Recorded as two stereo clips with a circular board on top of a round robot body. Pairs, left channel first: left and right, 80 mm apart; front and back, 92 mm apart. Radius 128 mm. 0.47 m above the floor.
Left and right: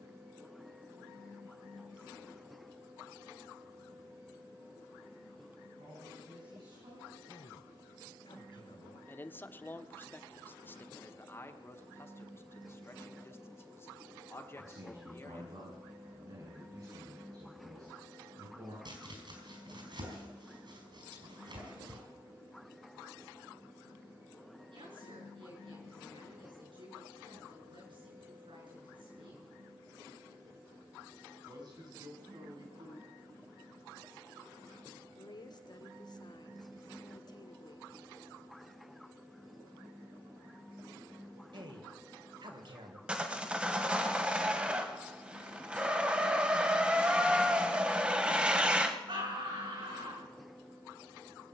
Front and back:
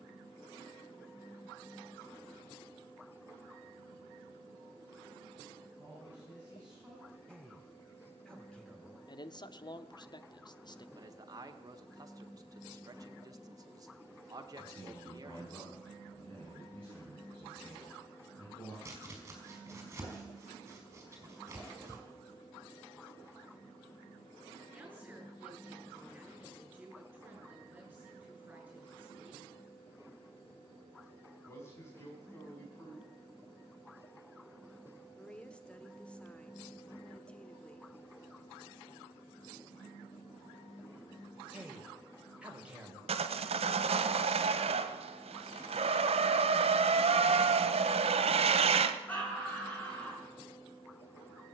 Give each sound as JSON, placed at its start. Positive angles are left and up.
{"t": 5.8, "sound": "a man speaking", "azimuth_deg": -105, "distance_m": 6.5}
{"t": 7.3, "sound": "a man speaking", "azimuth_deg": 85, "distance_m": 2.5}
{"t": 9.1, "sound": "a man speaking", "azimuth_deg": 30, "distance_m": 1.1}
{"t": 10.9, "sound": "a man speaking", "azimuth_deg": 140, "distance_m": 1.6}
{"t": 14.6, "sound": "a man speaking", "azimuth_deg": -75, "distance_m": 8.5}
{"t": 18.9, "sound": "chopping", "azimuth_deg": -115, "distance_m": 5.0}
{"t": 24.7, "sound": "a woman speaking", "azimuth_deg": -105, "distance_m": 9.0}
{"t": 31.5, "sound": "a man speaking", "azimuth_deg": -60, "distance_m": 4.5}
{"t": 35.1, "sound": "a woman speaking", "azimuth_deg": 75, "distance_m": 1.8}
{"t": 41.5, "sound": "a man speaking", "azimuth_deg": -105, "distance_m": 3.0}
{"t": 43.1, "sound": "sawing", "azimuth_deg": -170, "distance_m": 1.1}
{"t": 49.1, "sound": "a scream", "azimuth_deg": -75, "distance_m": 7.5}